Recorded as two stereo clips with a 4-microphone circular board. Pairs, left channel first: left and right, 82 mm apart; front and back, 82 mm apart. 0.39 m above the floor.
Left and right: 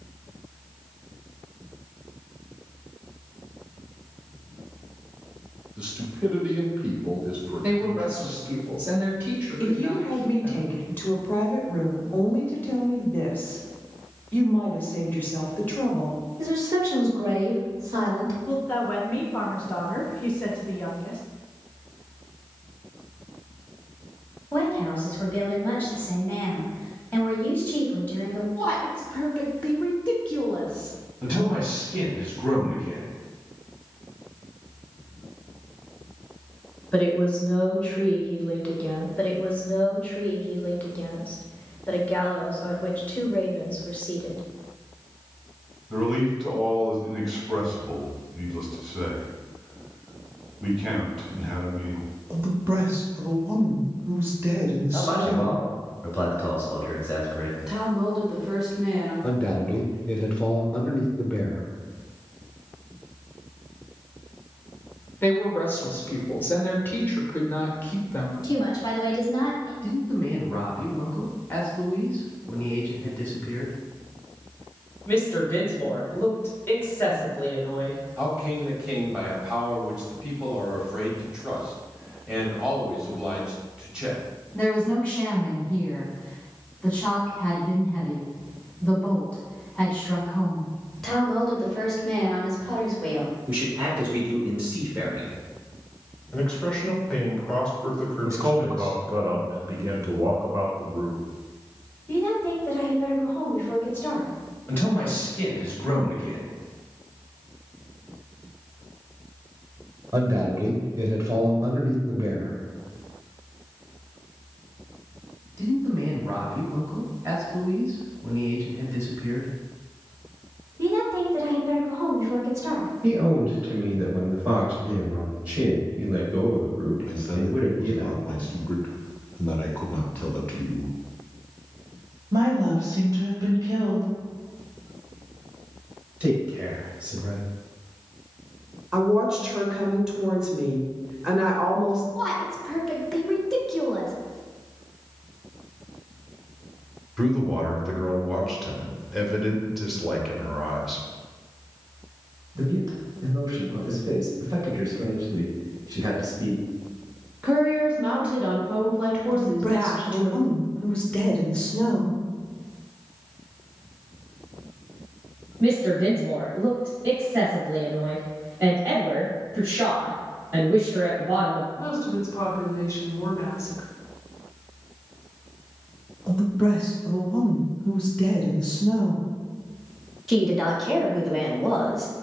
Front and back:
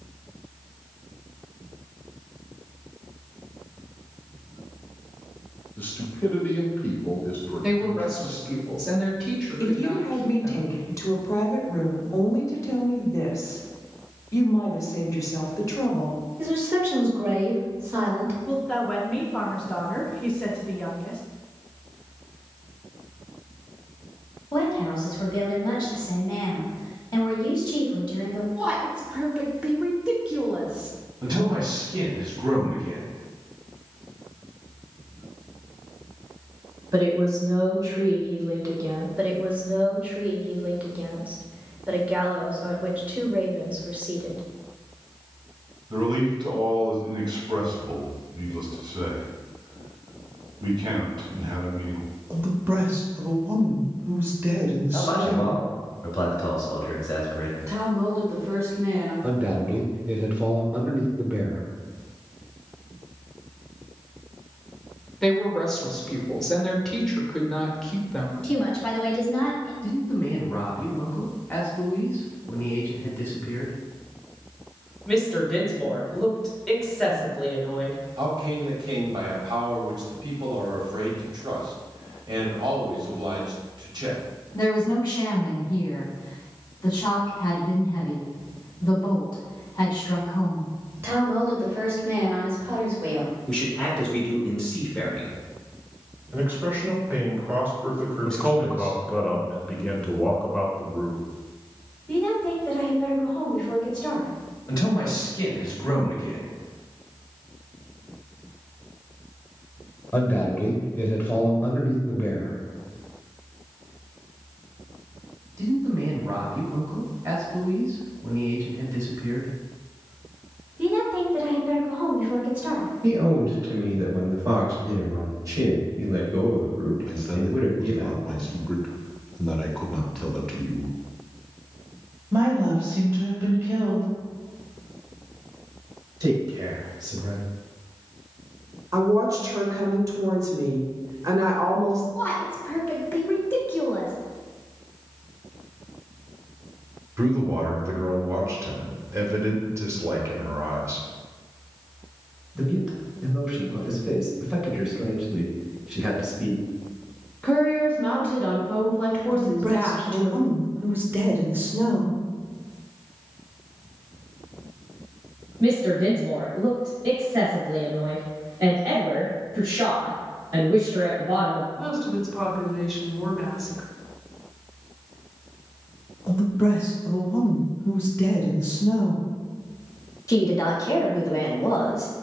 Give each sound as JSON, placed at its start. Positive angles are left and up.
{"t": 5.8, "sound": "a man speaking", "azimuth_deg": -35, "distance_m": 1.0}
{"t": 7.6, "sound": "a woman speaking", "azimuth_deg": -105, "distance_m": 1.1}
{"t": 9.6, "sound": "a woman speaking", "azimuth_deg": 35, "distance_m": 1.1}
{"t": 16.4, "sound": "a woman speaking", "azimuth_deg": -125, "distance_m": 1.4}
{"t": 18.5, "sound": "a woman speaking", "azimuth_deg": 60, "distance_m": 0.8}
{"t": 24.5, "sound": "a woman speaking", "azimuth_deg": 25, "distance_m": 1.7}
{"t": 28.6, "sound": "a woman speaking", "azimuth_deg": 120, "distance_m": 0.8}
{"t": 31.2, "sound": "a man speaking", "azimuth_deg": -175, "distance_m": 1.7}
{"t": 36.9, "sound": "a woman speaking", "azimuth_deg": 160, "distance_m": 1.2}
{"t": 39.2, "sound": "a woman speaking", "azimuth_deg": 135, "distance_m": 0.9}
{"t": 45.9, "sound": "a man speaking", "azimuth_deg": -175, "distance_m": 1.6}
{"t": 52.3, "sound": "a man speaking", "azimuth_deg": -130, "distance_m": 1.2}
{"t": 54.9, "sound": "a man speaking", "azimuth_deg": 30, "distance_m": 2.0}
{"t": 57.6, "sound": "a woman speaking", "azimuth_deg": -170, "distance_m": 0.9}
{"t": 59.2, "sound": "a man speaking", "azimuth_deg": 140, "distance_m": 0.9}
{"t": 65.2, "sound": "a woman speaking", "azimuth_deg": 80, "distance_m": 0.9}
{"t": 68.4, "sound": "a woman speaking", "azimuth_deg": 65, "distance_m": 1.2}
{"t": 69.8, "sound": "a man speaking", "azimuth_deg": 45, "distance_m": 0.9}
{"t": 75.1, "sound": "a woman speaking", "azimuth_deg": 80, "distance_m": 1.3}
{"t": 78.2, "sound": "a man speaking", "azimuth_deg": -170, "distance_m": 1.7}
{"t": 84.5, "sound": "a woman speaking", "azimuth_deg": 15, "distance_m": 1.8}
{"t": 91.0, "sound": "a woman speaking", "azimuth_deg": 170, "distance_m": 1.4}
{"t": 93.5, "sound": "a man speaking", "azimuth_deg": -70, "distance_m": 1.1}
{"t": 96.3, "sound": "a man speaking", "azimuth_deg": 155, "distance_m": 1.3}
{"t": 98.2, "sound": "a man speaking", "azimuth_deg": -75, "distance_m": 0.9}
{"t": 102.1, "sound": "a woman speaking", "azimuth_deg": 70, "distance_m": 1.3}
{"t": 104.7, "sound": "a man speaking", "azimuth_deg": 30, "distance_m": 1.7}
{"t": 110.1, "sound": "a man speaking", "azimuth_deg": -60, "distance_m": 1.1}
{"t": 115.6, "sound": "a man speaking", "azimuth_deg": -135, "distance_m": 1.8}
{"t": 120.8, "sound": "a woman speaking", "azimuth_deg": -120, "distance_m": 1.3}
{"t": 123.0, "sound": "a man speaking", "azimuth_deg": -155, "distance_m": 1.7}
{"t": 127.1, "sound": "a man speaking", "azimuth_deg": 70, "distance_m": 0.8}
{"t": 132.3, "sound": "a woman speaking", "azimuth_deg": -120, "distance_m": 1.4}
{"t": 136.2, "sound": "a man speaking", "azimuth_deg": -165, "distance_m": 2.0}
{"t": 138.9, "sound": "a woman speaking", "azimuth_deg": -170, "distance_m": 1.1}
{"t": 142.2, "sound": "a woman speaking", "azimuth_deg": 10, "distance_m": 1.0}
{"t": 147.2, "sound": "a man speaking", "azimuth_deg": 180, "distance_m": 1.0}
{"t": 152.6, "sound": "a man speaking", "azimuth_deg": -100, "distance_m": 1.5}
{"t": 157.4, "sound": "a woman speaking", "azimuth_deg": -45, "distance_m": 1.2}
{"t": 159.3, "sound": "a man speaking", "azimuth_deg": 150, "distance_m": 1.0}
{"t": 165.6, "sound": "a woman speaking", "azimuth_deg": -150, "distance_m": 1.8}
{"t": 171.8, "sound": "a woman speaking", "azimuth_deg": 90, "distance_m": 1.1}
{"t": 176.3, "sound": "a man speaking", "azimuth_deg": 30, "distance_m": 1.0}
{"t": 180.3, "sound": "a woman speaking", "azimuth_deg": 0, "distance_m": 1.1}